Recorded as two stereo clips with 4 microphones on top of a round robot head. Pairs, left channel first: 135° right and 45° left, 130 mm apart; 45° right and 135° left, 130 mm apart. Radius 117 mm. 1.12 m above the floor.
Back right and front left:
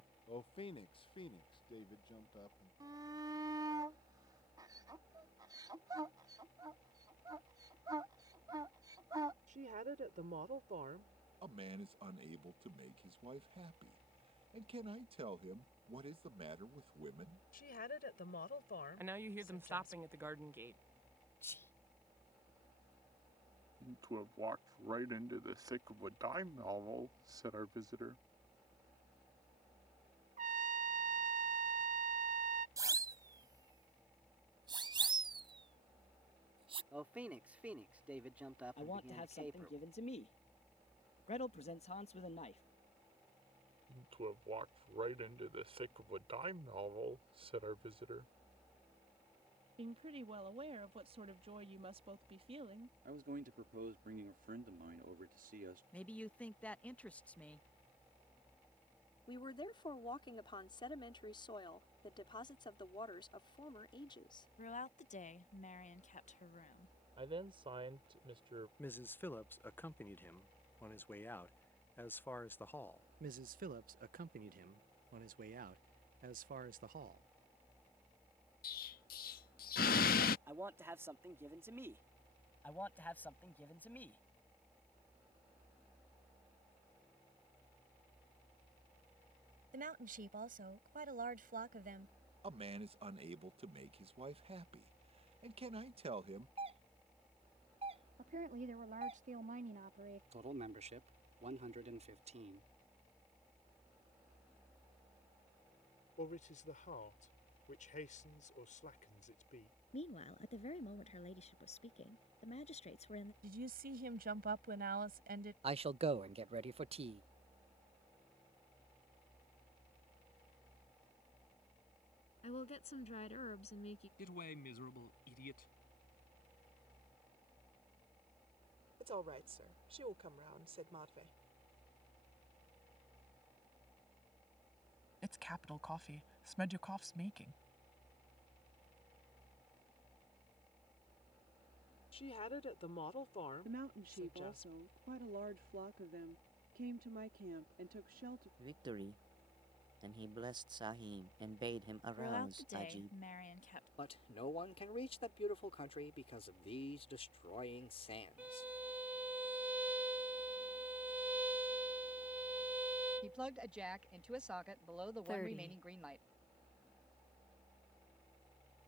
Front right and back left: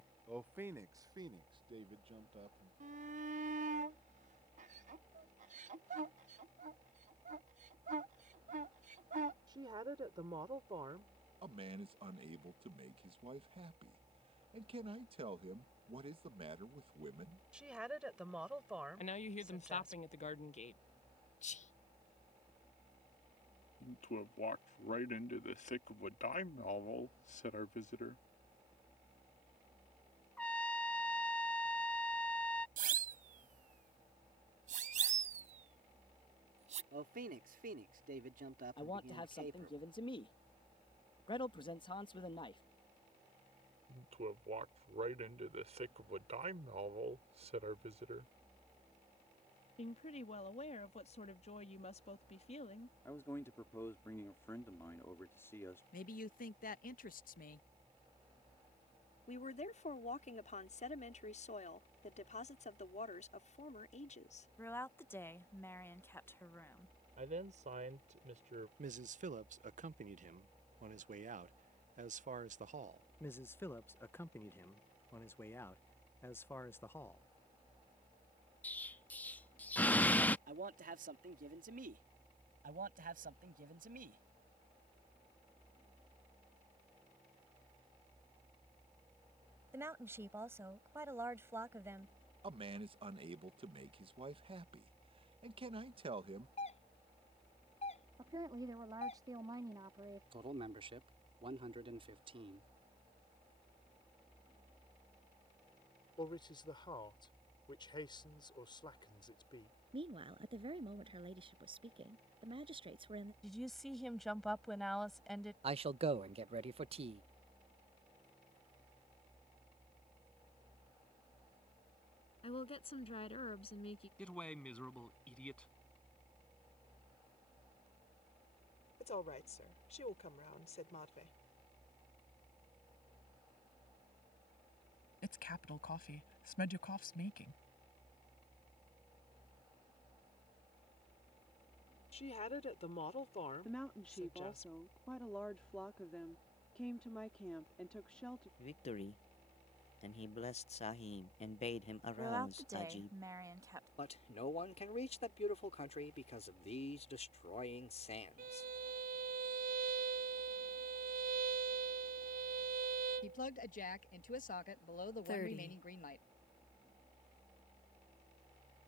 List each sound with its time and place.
0.3 s a man speaking: 140° right; by 2.7 s 170° left
2.8 s a shout: 110° left
9.5 s a woman speaking: 75° left
11.4 s a man speaking: 90° left
17.5 s a woman speaking: 140° right
19.0 s a woman speaking: 25° right
21.4 s whispering: 65° right
23.8 s a man speaking: 20° right
30.4 s a trumpet: 35° left
32.8 s a siren: 110° left; by 36.8 s 95° left
36.9 s a man speaking: 125° left
38.8 s a man speaking: 95° right
43.9 s a man speaking: 95° left
49.8 s a woman speaking: 5° right
53.0 s a man speaking: 30° left
55.9 s a man speaking: 55° right
59.3 s a woman speaking: 75° right
64.6 s a woman speaking: 115° right
67.2 s a man speaking: 100° left
68.8 s a man speaking: 150° left
73.2 s a man speaking: 30° left
78.6 s an explosion: 125° right
80.5 s a man speaking: 120° left
82.6 s a man speaking: 145° left
89.7 s a woman speaking: 60° left
92.4 s a man speaking: 90° left
96.6 s a doorbell: 5° right
98.2 s a woman speaking: 70° left
100.3 s a man speaking: 85° left
106.2 s a man speaking: 100° right
109.9 s a woman speaking: 175° right
113.4 s a woman speaking: 45° left
115.6 s a man speaking: 90° left
122.4 s a woman speaking: 90° right
124.2 s a man speaking: 125° right
129.0 s a woman speaking: 5° right
135.2 s a woman speaking: 45° right
142.1 s a woman speaking: 85° right
143.7 s a woman speaking: 40° left
148.6 s a man speaking: 10° right
152.2 s a woman speaking: 160° right
154.0 s a man speaking: 85° right
158.4 s a violin: 125° left
163.2 s a woman speaking: 40° right
165.2 s a woman speaking: 55° right